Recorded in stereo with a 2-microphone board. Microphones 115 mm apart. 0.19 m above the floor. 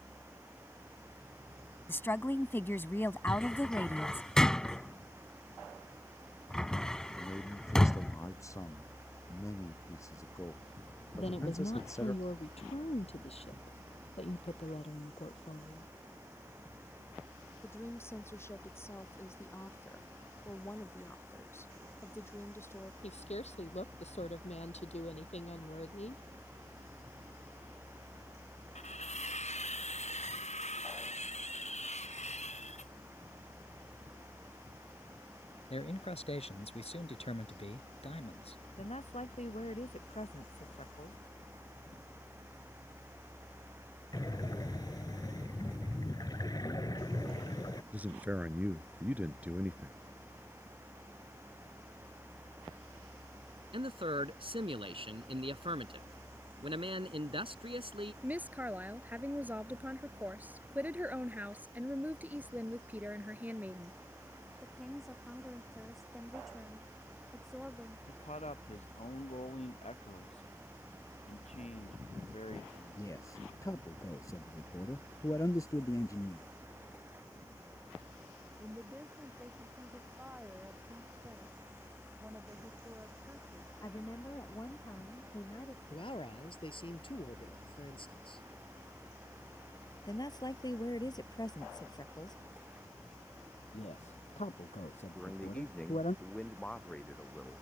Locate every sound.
1.9 s a woman speaking: 20° left (ahead or behind)
3.3 s a cupboard door: 5° left (ahead or behind)
7.2 s a man speaking: 25° left (ahead or behind)
11.1 s a woman speaking: 65° left (ahead or behind)
17.6 s a woman speaking: 20° left (ahead or behind)
23.0 s a woman speaking: 70° left (ahead or behind)
28.8 s cutlery clinking: 80° left
35.7 s a man speaking: 65° left (ahead or behind)
38.8 s a woman speaking: 70° left (ahead or behind)
44.1 s breathing: 35° left (ahead or behind)
47.9 s a man speaking: 15° right (ahead or behind)
53.7 s a man speaking: 55° right (ahead or behind)
58.2 s a woman speaking: 15° right (ahead or behind)
64.6 s a woman speaking: centre (ahead or behind)
68.1 s a man speaking: 70° left (ahead or behind)
73.0 s a man speaking: 30° left (ahead or behind)
78.6 s a woman speaking: 10° right (ahead or behind)
83.8 s a woman speaking: 30° left (ahead or behind)
85.9 s a man speaking: 50° left (ahead or behind)
90.1 s a woman speaking: 35° left (ahead or behind)
93.7 s a man speaking: 75° left (ahead or behind)
95.2 s a man speaking: 10° left (ahead or behind)